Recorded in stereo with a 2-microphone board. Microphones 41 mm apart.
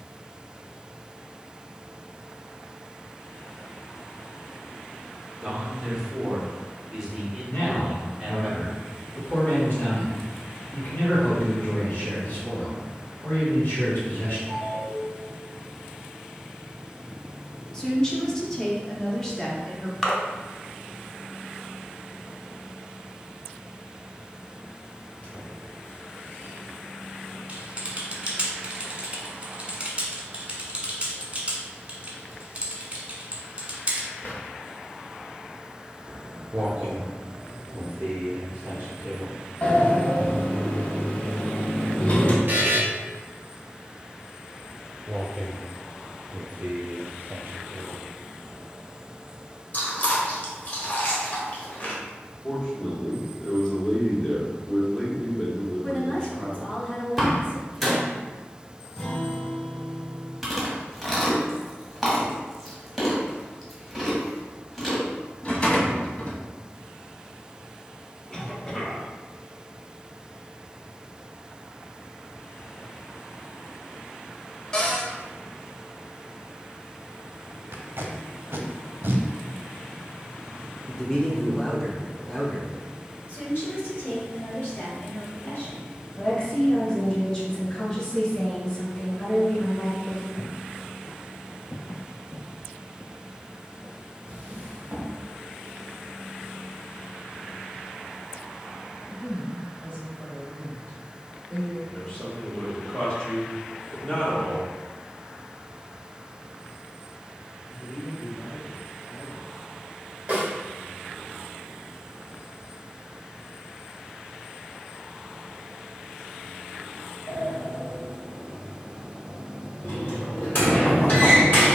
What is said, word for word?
God, therefore, is the now, however, the poor man was not. You can never hope to enjoy his share of the spoil, or even ensure its possession. Soon she was to take another step in her walking with the extension table. Walking with the extension table. Fortunately, there was a lady there who had lately been delivered. When the mushrooms all had a wax. The beating grew louder, louder. Soon she was to take another step in her profession. Lexi Rosendridge was unconsciously saying something utterly unlikely. There's something that would have cost you, but not all.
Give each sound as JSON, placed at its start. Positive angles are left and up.
{"t": 5.4, "sound": "a man speaking", "side_deg": -15, "distance_m": 1.1}
{"t": 7.5, "sound": "a man speaking", "side_deg": 55, "distance_m": 1.7}
{"t": 14.5, "sound": "a ringtone", "side_deg": -25, "distance_m": 1.6}
{"t": 17.7, "sound": "a woman speaking", "side_deg": 15, "distance_m": 0.7}
{"t": 20.0, "sound": "a splash", "side_deg": 10, "distance_m": 0.7}
{"t": 25.2, "sound": "a squeak", "side_deg": 35, "distance_m": 1.3}
{"t": 27.5, "sound": "typing on a keyboard", "side_deg": -35, "distance_m": 0.8}
{"t": 34.2, "sound": "a drawer", "side_deg": 55, "distance_m": 0.8}
{"t": 36.1, "sound": "footsteps", "side_deg": -35, "distance_m": 0.7}
{"t": 39.6, "sound": "a sliding door", "side_deg": 30, "distance_m": 0.6}
{"t": 42.5, "sound": "a buzzer", "side_deg": -55, "distance_m": 1.2}
{"t": 44.6, "sound": "footsteps", "side_deg": 25, "distance_m": 0.9}
{"t": 49.7, "sound": "chewing", "side_deg": 40, "distance_m": 1.0}
{"t": 52.4, "sound": "a man speaking", "side_deg": 20, "distance_m": 1.2}
{"t": 55.8, "sound": "a woman speaking", "side_deg": 25, "distance_m": 0.8}
{"t": 57.2, "sound": "a door slam", "side_deg": 5, "distance_m": 0.7}
{"t": 59.0, "sound": "a guitar", "side_deg": 20, "distance_m": 1.2}
{"t": 60.4, "sound": "chewing", "side_deg": 0, "distance_m": 1.0}
{"t": 65.4, "sound": "a rattle", "side_deg": 25, "distance_m": 0.9}
{"t": 68.3, "sound": "a cough", "side_deg": 15, "distance_m": 0.7}
{"t": 74.7, "sound": "a cupboard door", "side_deg": 15, "distance_m": 0.8}
{"t": 77.7, "sound": "tape being pulled", "side_deg": -65, "distance_m": 0.5}
{"t": 80.9, "sound": "a man speaking", "side_deg": 20, "distance_m": 0.7}
{"t": 83.3, "sound": "a woman speaking", "side_deg": 65, "distance_m": 1.5}
{"t": 86.2, "sound": "a woman speaking", "side_deg": 25, "distance_m": 2.0}
{"t": 90.4, "sound": "footsteps", "side_deg": 30, "distance_m": 1.0}
{"t": 94.3, "sound": "a drawer", "side_deg": -35, "distance_m": 1.2}
{"t": 99.1, "sound": "a woman speaking", "side_deg": 35, "distance_m": 1.8}
{"t": 101.9, "sound": "a man speaking", "side_deg": 20, "distance_m": 1.4}
{"t": 107.7, "sound": "a man speaking", "side_deg": 25, "distance_m": 2.0}
{"t": 110.3, "sound": "a snare drum", "side_deg": -35, "distance_m": 1.8}
{"t": 117.3, "sound": "a sliding door", "side_deg": 50, "distance_m": 1.7}